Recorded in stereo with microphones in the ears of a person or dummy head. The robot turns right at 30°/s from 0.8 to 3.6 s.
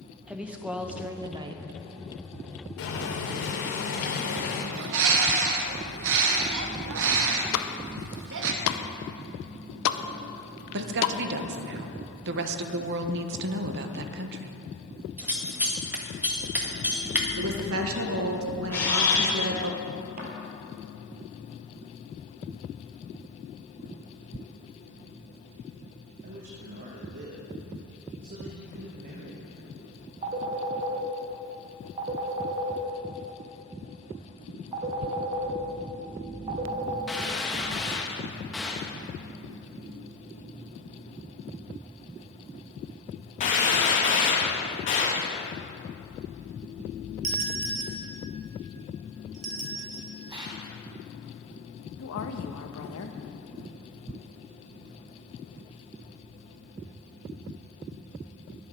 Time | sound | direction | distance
0.3 | a woman speaking | 5° right (ahead or behind) | 1.1 m
2.8 | boiling | 75° left (ahead or behind) | 2.5 m
4.7 | a bird | 70° right (ahead or behind) | 1.4 m
7.5 | a pop | 80° left | 0.8 m
10.7 | a woman speaking | 60° right (ahead or behind) | 1.2 m
15.2 | scissors | 10° right (ahead or behind) | 1.9 m
17.3 | a woman speaking | 70° right (ahead or behind) | 1.2 m
18.7 | a camera shutter | 10° left (ahead or behind) | 3 m
20.2 | a thud | 45° right (ahead or behind) | 2.5 m
26.2 | a man speaking | 45° right (ahead or behind) | 1.4 m
30.2 | a phone ringing | 30° right (ahead or behind) | 1.3 m
37.1 | a gunshot | centre (ahead or behind) | 1.6 m
43.4 | a gunshot | 35° left (ahead or behind) | 2.5 m
47.2 | a doorbell | 40° right (ahead or behind) | 1.8 m
50.3 | a gunshot | 25° right (ahead or behind) | 2.5 m
52.0 | a woman speaking | 70° left (ahead or behind) | 1.5 m